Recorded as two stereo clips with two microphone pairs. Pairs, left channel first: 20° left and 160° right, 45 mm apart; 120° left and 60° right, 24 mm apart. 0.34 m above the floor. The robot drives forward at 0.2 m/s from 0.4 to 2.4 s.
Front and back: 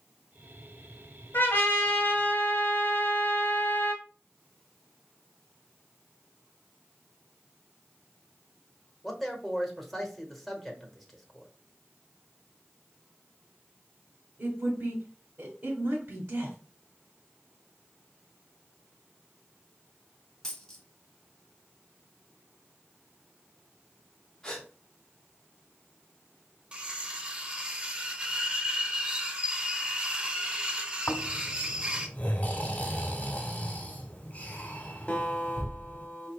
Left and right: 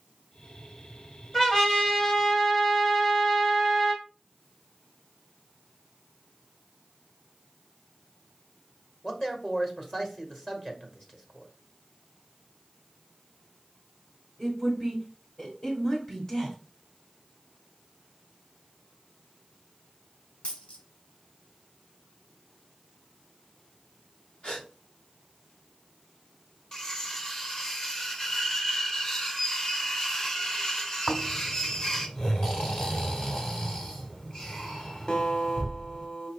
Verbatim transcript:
What therefore is precisely the subject of this discord? It would be, it, it might be death.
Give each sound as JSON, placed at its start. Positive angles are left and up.
{"t": 1.3, "sound": "a trumpet", "azimuth_deg": 45, "distance_m": 1.4}
{"t": 9.0, "sound": "a man speaking", "azimuth_deg": 110, "distance_m": 1.1}
{"t": 14.4, "sound": "a woman speaking", "azimuth_deg": 175, "distance_m": 1.7}
{"t": 20.4, "sound": "a dropped coin", "azimuth_deg": 95, "distance_m": 1.1}
{"t": 24.4, "sound": "a gasp", "azimuth_deg": 95, "distance_m": 2.0}
{"t": 26.7, "sound": "cutlery clinking", "azimuth_deg": 165, "distance_m": 0.7}
{"t": 31.1, "sound": "snoring", "azimuth_deg": 75, "distance_m": 1.1}
{"t": 35.1, "sound": "a guitar", "azimuth_deg": 75, "distance_m": 1.2}